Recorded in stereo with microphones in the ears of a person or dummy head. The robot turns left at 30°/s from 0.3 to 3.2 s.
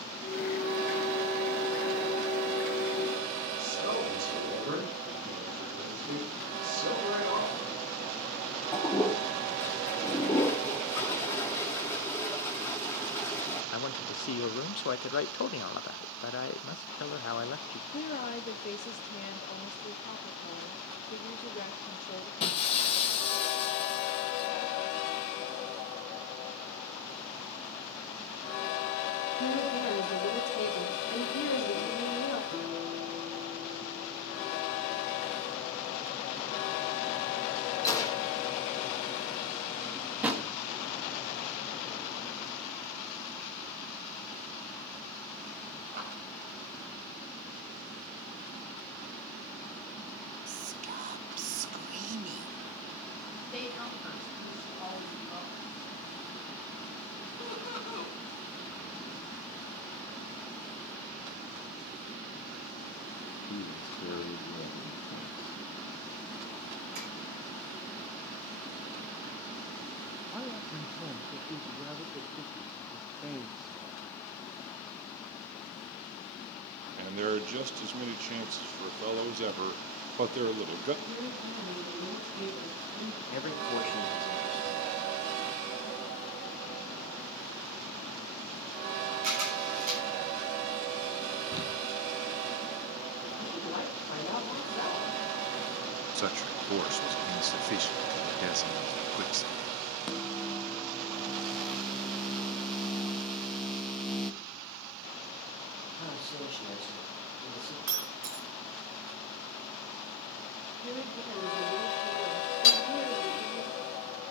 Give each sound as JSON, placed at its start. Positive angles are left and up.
{"t": 3.6, "sound": "a man speaking", "side_deg": -65, "distance_m": 5.5}
{"t": 8.7, "sound": "a toilet flushing", "side_deg": 15, "distance_m": 2.0}
{"t": 13.7, "sound": "a man speaking", "side_deg": 75, "distance_m": 0.6}
{"t": 17.9, "sound": "a woman speaking", "side_deg": 45, "distance_m": 1.1}
{"t": 22.4, "sound": "breaking glass", "side_deg": 35, "distance_m": 2.0}
{"t": 29.4, "sound": "a woman speaking", "side_deg": 75, "distance_m": 3.0}
{"t": 32.5, "sound": "a guitar", "side_deg": 55, "distance_m": 3.5}
{"t": 37.9, "sound": "a gunshot", "side_deg": 20, "distance_m": 2.5}
{"t": 39.8, "sound": "a drawer", "side_deg": -5, "distance_m": 1.4}
{"t": 45.9, "sound": "a clap", "side_deg": -45, "distance_m": 6.5}
{"t": 50.5, "sound": "whispering", "side_deg": -45, "distance_m": 0.8}
{"t": 53.5, "sound": "a woman speaking", "side_deg": 0, "distance_m": 9.0}
{"t": 57.4, "sound": "laughter", "side_deg": 40, "distance_m": 6.0}
{"t": 63.5, "sound": "a man speaking", "side_deg": 55, "distance_m": 1.5}
{"t": 67.0, "sound": "tapping", "side_deg": -50, "distance_m": 9.5}
{"t": 70.3, "sound": "a man speaking", "side_deg": 0, "distance_m": 0.8}
{"t": 77.0, "sound": "a man speaking", "side_deg": -45, "distance_m": 0.8}
{"t": 81.0, "sound": "a woman speaking", "side_deg": -40, "distance_m": 9.0}
{"t": 83.3, "sound": "a man speaking", "side_deg": 45, "distance_m": 1.8}
{"t": 89.2, "sound": "a camera shutter", "side_deg": -45, "distance_m": 8.0}
{"t": 91.5, "sound": "crumpling", "side_deg": -20, "distance_m": 2.5}
{"t": 93.4, "sound": "a woman speaking", "side_deg": 35, "distance_m": 5.5}
{"t": 96.2, "sound": "a man speaking", "side_deg": -65, "distance_m": 0.5}
{"t": 100.1, "sound": "a microwave", "side_deg": 5, "distance_m": 1.4}
{"t": 106.0, "sound": "a man speaking", "side_deg": 30, "distance_m": 4.0}
{"t": 107.9, "sound": "breaking glass", "side_deg": -55, "distance_m": 2.5}
{"t": 110.8, "sound": "a woman speaking", "side_deg": -25, "distance_m": 9.5}
{"t": 112.6, "sound": "hammering", "side_deg": 75, "distance_m": 3.5}